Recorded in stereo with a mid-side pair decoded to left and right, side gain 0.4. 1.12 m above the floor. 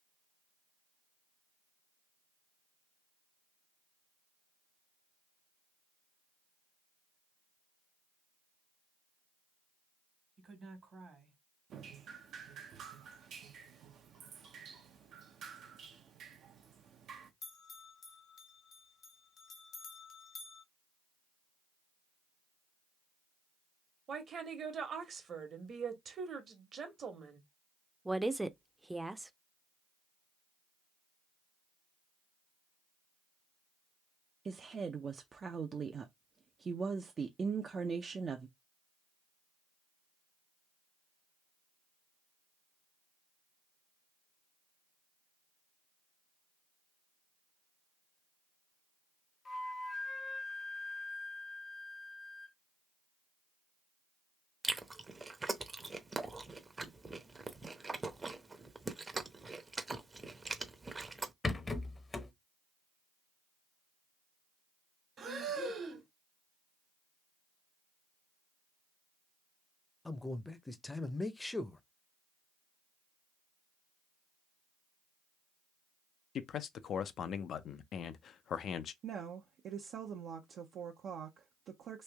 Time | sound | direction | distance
10.4 | a woman speaking | 50° right | 1.4 m
11.7 | dripping | 70° right | 0.8 m
17.4 | a bell | 60° left | 1.1 m
24.1 | a woman speaking | 55° right | 1.3 m
28.1 | a woman speaking | 10° right | 0.6 m
34.5 | a woman speaking | 40° right | 0.6 m
49.5 | a flute | 40° left | 0.6 m
54.6 | chewing | 25° right | 0.8 m
61.4 | a rattle | 30° left | 0.8 m
65.2 | breathing | 55° right | 1.5 m
70.0 | a man speaking | 20° left | 0.7 m
76.3 | a man speaking | 65° left | 0.5 m
79.0 | a woman speaking | 70° right | 0.7 m